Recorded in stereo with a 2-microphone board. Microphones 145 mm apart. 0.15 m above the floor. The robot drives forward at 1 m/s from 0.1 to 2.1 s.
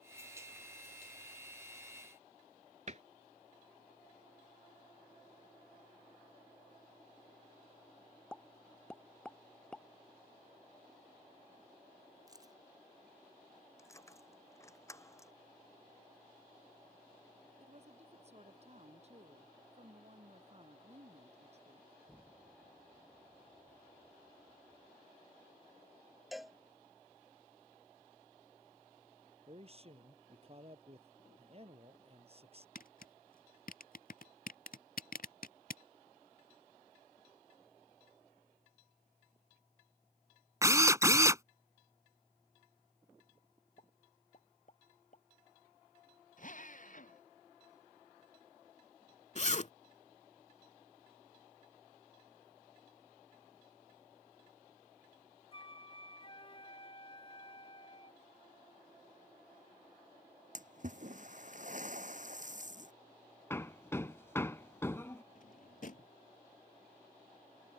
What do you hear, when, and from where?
2.9 s a cupboard door: 50° right (ahead or behind)
8.3 s a pop: 5° left (ahead or behind)
12.3 s keys jangling: 25° right (ahead or behind)
13.8 s keys jangling: 20° left (ahead or behind)
17.6 s a woman speaking: 45° right (ahead or behind)
22.1 s an explosion: 5° right (ahead or behind)
26.3 s a cowbell: centre (ahead or behind)
29.5 s a man speaking: 40° right (ahead or behind)
32.8 s tapping: 70° left (ahead or behind)
40.6 s a drill: 20° right (ahead or behind)
43.8 s a pop: 50° left (ahead or behind)
46.4 s a drill: 55° left (ahead or behind)
49.4 s a zipper: 50° left (ahead or behind)
55.5 s a flute: 35° left (ahead or behind)
60.5 s a splash: 55° right (ahead or behind)
63.5 s hammering: 15° left (ahead or behind)
65.3 s a drawer: 60° left (ahead or behind)